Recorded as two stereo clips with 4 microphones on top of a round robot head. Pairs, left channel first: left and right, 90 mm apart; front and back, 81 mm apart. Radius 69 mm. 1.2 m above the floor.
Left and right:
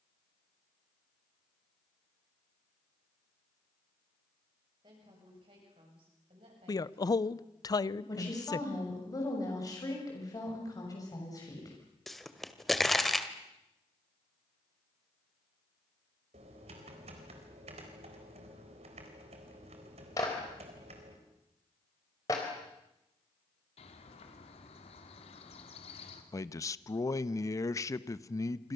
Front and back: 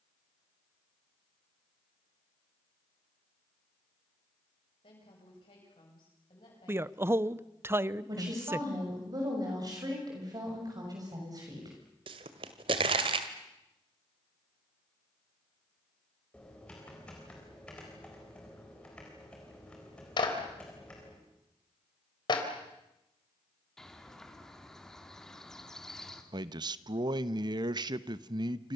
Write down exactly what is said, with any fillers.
We are old, tired, When she and saw sick. him, little Nell shrieked and fell unconscious at his feet. By destroying the airship if need be.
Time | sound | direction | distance
4.8 | a woman speaking | 40° right | 7.5 m
6.7 | a man speaking | 125° left | 0.7 m
8.1 | a woman speaking | 140° left | 6.5 m
12.1 | a pop | straight behind | 1.7 m
16.3 | typing on a keyboard | 85° right | 4 m
20.2 | a clap | 25° left | 4 m
23.8 | a bird | 85° left | 3 m
26.3 | a man speaking | 145° left | 1.0 m